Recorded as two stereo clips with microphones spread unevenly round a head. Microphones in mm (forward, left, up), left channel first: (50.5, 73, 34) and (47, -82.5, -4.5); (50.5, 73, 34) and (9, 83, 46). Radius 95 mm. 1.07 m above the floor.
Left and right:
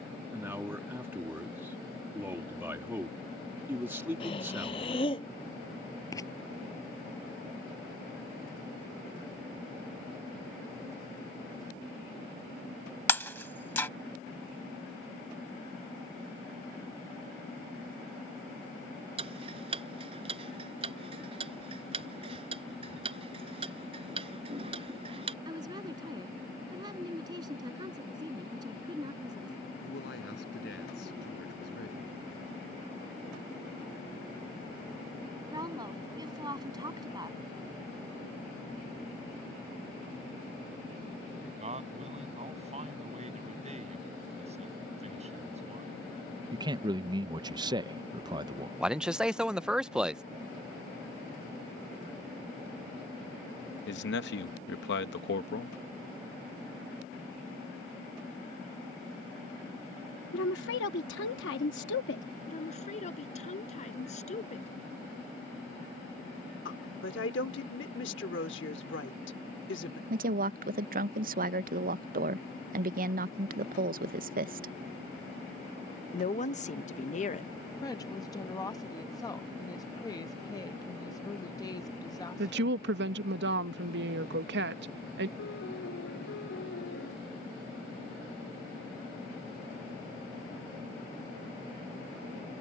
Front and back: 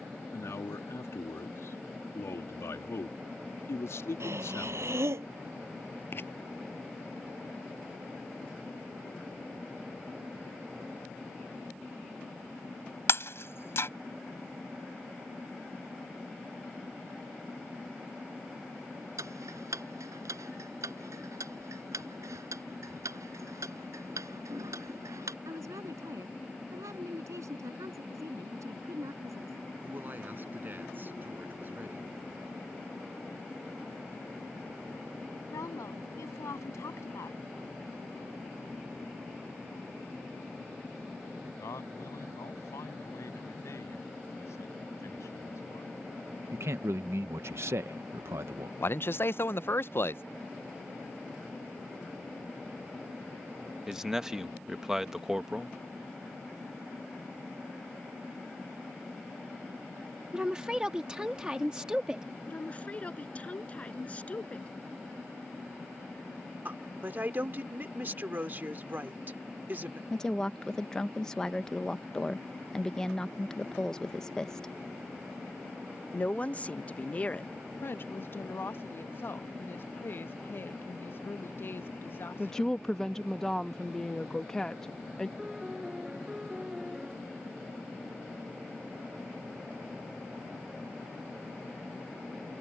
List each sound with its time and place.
0.3 s a man speaking: 15° right
4.2 s breathing: 155° left
6.1 s writing: 20° left
13.1 s breaking glass: 15° left
19.2 s ticking: 155° right
25.4 s a woman speaking: 160° right
29.8 s a woman speaking: 125° left
35.5 s a woman speaking: 25° right
41.6 s a man speaking: 45° right
46.5 s a man speaking: 150° right
48.8 s a man speaking: 15° right
53.9 s a man speaking: 85° left
60.3 s a woman speaking: 95° left
62.5 s a woman speaking: 45° left
66.7 s a woman speaking: 125° left
70.1 s a woman speaking: 85° right
76.1 s a woman speaking: 40° left
77.8 s a woman speaking: 20° left
82.4 s a woman speaking: 100° right
85.4 s a piano: 85° left